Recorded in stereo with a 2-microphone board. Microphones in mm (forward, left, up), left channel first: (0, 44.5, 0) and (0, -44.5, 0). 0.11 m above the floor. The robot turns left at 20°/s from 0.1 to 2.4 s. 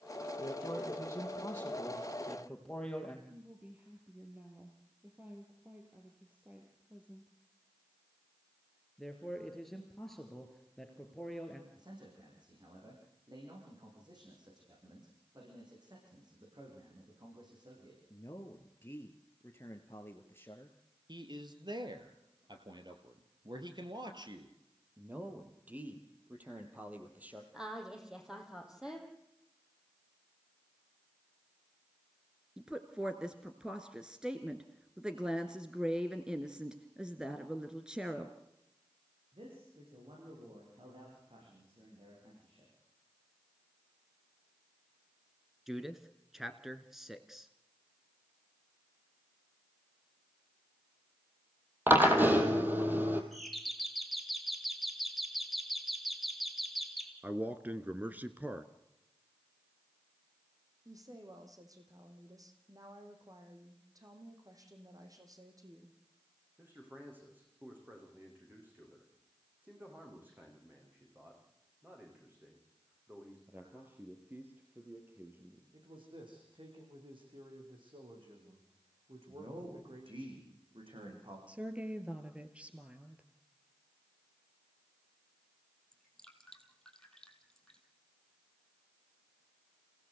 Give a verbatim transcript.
Therefore, it is impossible that corporeal and I will be happier now. If I am quite out of the sight at present. Therefore, it is impossible that corporeal and sensitive fantasies, however, lay not in composition of such a government, but in its acceptance of the program of the Congress of Soviets. No, indeed, returned Polly with a shudder. He is there, I pointed upward, where he can watch you. No, indeed, returned Polly with a shudder. Ah, yes, yes, I thought so. He put forth this preposterous statement with a glance as grave and innocent as that of a little cherub. This is the one reward held out to Prussians during their apprenticeship. Judith, Chapter six. I walked in Gramercy Park. You say well, said Sir Palamedes. Now I require you. Tell me a question that I shall say to you. Mister Francis, who was presently introduced to her, seemed a harmless kind of man, she thought. Not interesting, though he rakashid a feast for the occasion. It was this, taken with his theory of the syllogism, which were no, the great... indeed, returned Paul. Sergei Ivanovich smiled.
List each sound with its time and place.
0.4 s a man speaking: 50° left, 4 m; by 3.2 s 10° left, 4 m
3.3 s a woman speaking: 15° right (ahead or behind), 3 m
9.0 s a man speaking: 5° left (ahead or behind), 2 m
11.7 s a man speaking: 55° right (ahead or behind), 7.5 m
18.1 s a man speaking: 25° left (ahead or behind), 1.7 m
21.1 s a man speaking: 55° right (ahead or behind), 2.5 m
25.0 s a man speaking: 20° right (ahead or behind), 3 m
27.5 s a woman speaking: 5° right (ahead or behind), 4.5 m
32.6 s a woman speaking: 10° right (ahead or behind), 1.4 m
39.3 s a man speaking: 70° right (ahead or behind), 9 m
45.7 s a man speaking: 5° right (ahead or behind), 1.2 m
51.9 s a drill: 25° right (ahead or behind), 2.5 m
53.3 s a doorbell: centre (ahead or behind), 2.5 m
57.2 s a man speaking: 20° right (ahead or behind), 1.1 m
60.9 s a woman speaking: 40° right (ahead or behind), 4 m
66.6 s a man speaking: 20° right (ahead or behind), 7 m
73.5 s a man speaking: 20° right (ahead or behind), 3 m
75.7 s a man speaking: 65° right (ahead or behind), 7 m
79.3 s a man speaking: 70° right (ahead or behind), 7.5 m
81.5 s a woman speaking: 15° right (ahead or behind), 2.5 m
85.9 s dripping: 5° left (ahead or behind), 2.5 m